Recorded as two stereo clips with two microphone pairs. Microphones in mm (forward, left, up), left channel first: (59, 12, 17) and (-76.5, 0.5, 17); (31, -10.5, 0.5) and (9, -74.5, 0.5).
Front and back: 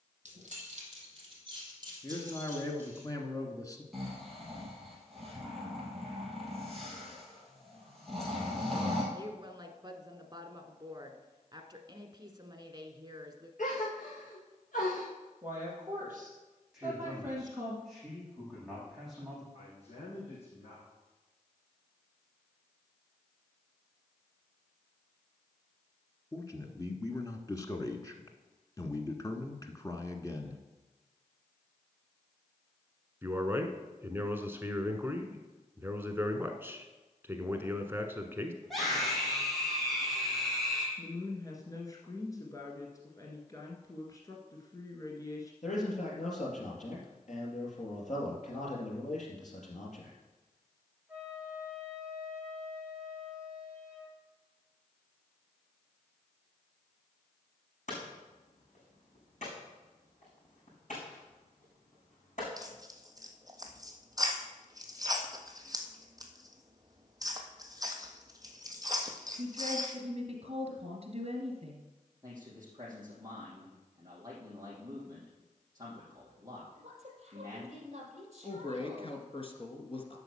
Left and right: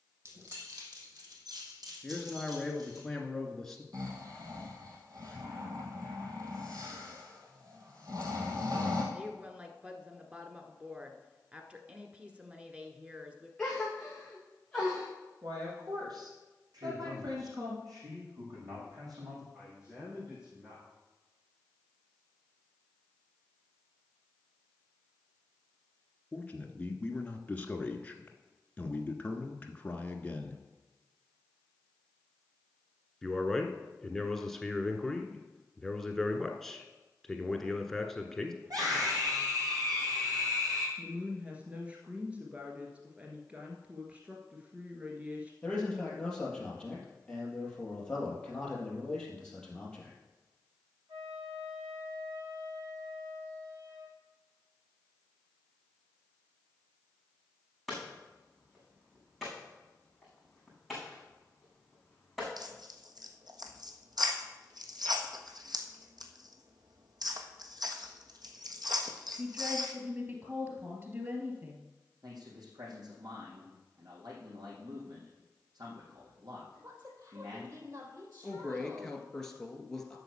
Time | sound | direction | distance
0.2 | keys jangling | 150° right | 3.5 m
2.0 | a man speaking | 5° right | 1.5 m
3.9 | snoring | 85° right | 3 m
9.1 | a woman speaking | 160° right | 1.3 m
13.6 | a gasp | 10° right | 3 m
15.4 | a woman speaking | 100° right | 4.5 m
16.7 | a man speaking | 85° right | 6 m
19.5 | a man speaking | 30° right | 4.5 m
26.3 | a man speaking | 25° left | 1.2 m
33.2 | a man speaking | 155° left | 1.1 m
38.6 | a scream | 85° right | 4.5 m
41.0 | a woman speaking | 45° right | 1.6 m
45.6 | a man speaking | 5° right | 3.5 m
51.1 | a flute | 90° right | 4 m
57.9 | hammering | 20° right | 6 m
62.6 | tearing paper | 115° right | 1.4 m
69.4 | a woman speaking | 155° right | 2.5 m
72.2 | a man speaking | 110° right | 4 m
76.8 | a woman speaking | 140° right | 3 m
78.4 | a man speaking | 10° right | 1.7 m